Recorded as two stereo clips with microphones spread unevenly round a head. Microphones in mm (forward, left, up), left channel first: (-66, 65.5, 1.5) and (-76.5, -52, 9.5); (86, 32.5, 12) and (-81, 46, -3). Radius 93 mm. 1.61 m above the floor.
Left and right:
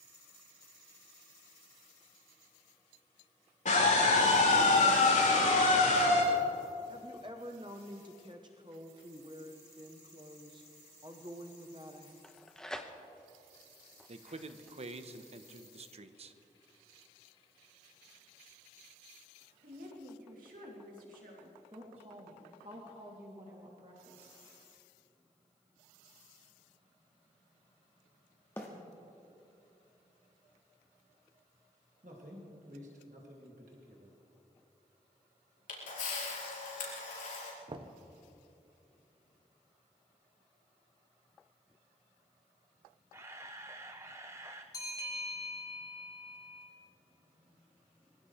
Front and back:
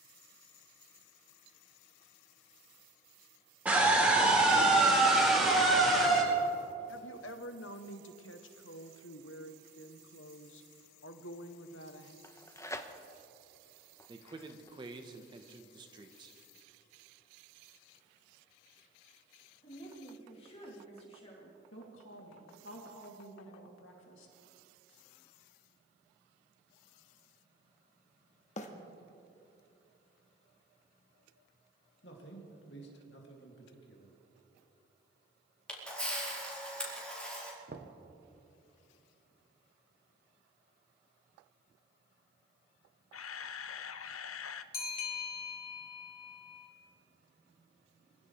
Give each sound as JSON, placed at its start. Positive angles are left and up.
{"t": 3.6, "sound": "a scream", "azimuth_deg": 95, "distance_m": 5.0}
{"t": 6.9, "sound": "a woman speaking", "azimuth_deg": -30, "distance_m": 0.9}
{"t": 12.2, "sound": "tearing paper", "azimuth_deg": 0, "distance_m": 0.7}
{"t": 14.1, "sound": "a man speaking", "azimuth_deg": -115, "distance_m": 1.0}
{"t": 19.6, "sound": "a woman speaking", "azimuth_deg": -65, "distance_m": 3.0}
{"t": 21.7, "sound": "a woman speaking", "azimuth_deg": -35, "distance_m": 3.0}
{"t": 28.6, "sound": "a bird", "azimuth_deg": 10, "distance_m": 1.3}
{"t": 32.0, "sound": "a man speaking", "azimuth_deg": -40, "distance_m": 2.5}
{"t": 35.7, "sound": "a camera shutter", "azimuth_deg": 80, "distance_m": 4.5}
{"t": 37.7, "sound": "knocking", "azimuth_deg": -140, "distance_m": 1.0}
{"t": 43.1, "sound": "a camera shutter", "azimuth_deg": -20, "distance_m": 0.5}
{"t": 44.7, "sound": "a bell", "azimuth_deg": 15, "distance_m": 2.0}